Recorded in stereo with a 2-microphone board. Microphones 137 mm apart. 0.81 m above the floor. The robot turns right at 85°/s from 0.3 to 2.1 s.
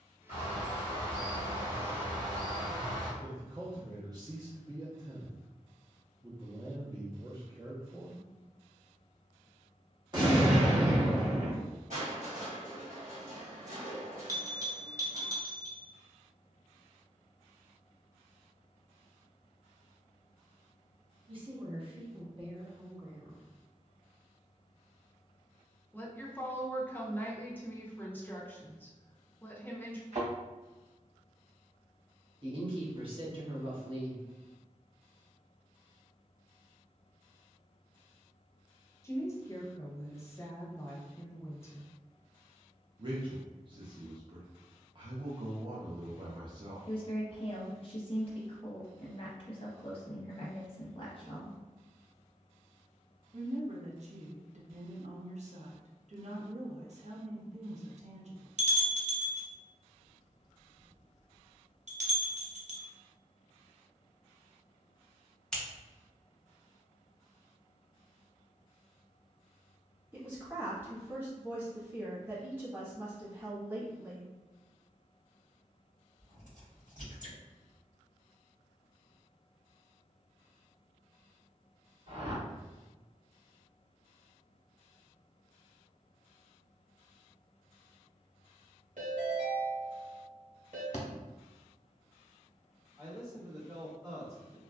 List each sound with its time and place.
0.3 s a bird: 105° left, 1.5 m; by 3.1 s 105° right, 1.5 m
3.2 s a man speaking: 30° right (ahead or behind), 0.7 m
10.1 s an explosion: 30° right (ahead or behind), 1.2 m
11.9 s crushing: 70° right (ahead or behind), 1.6 m
14.3 s a bell: 25° right (ahead or behind), 0.8 m
21.3 s a woman speaking: 40° right (ahead or behind), 0.9 m
25.9 s a woman speaking: 15° left (ahead or behind), 0.6 m
30.1 s a thud: 60° right (ahead or behind), 1.8 m
32.4 s a woman speaking: 35° right (ahead or behind), 1.1 m
39.0 s a woman speaking: 20° left (ahead or behind), 0.7 m
43.0 s a man speaking: 35° right (ahead or behind), 0.7 m
46.9 s a woman speaking: 45° left (ahead or behind), 0.8 m
53.3 s a woman speaking: 55° right (ahead or behind), 0.7 m
58.6 s a bell: 60° right (ahead or behind), 0.7 m
65.5 s scissors: 5° left (ahead or behind), 0.8 m
70.1 s a woman speaking: 15° right (ahead or behind), 1.2 m
76.2 s a crack: 65° right (ahead or behind), 1.6 m
82.1 s a whoosh: 50° right (ahead or behind), 1.8 m
89.0 s a ringtone: 70° right (ahead or behind), 1.4 m
90.9 s a thud: 60° left (ahead or behind), 0.8 m
93.0 s a man speaking: 50° right (ahead or behind), 1.5 m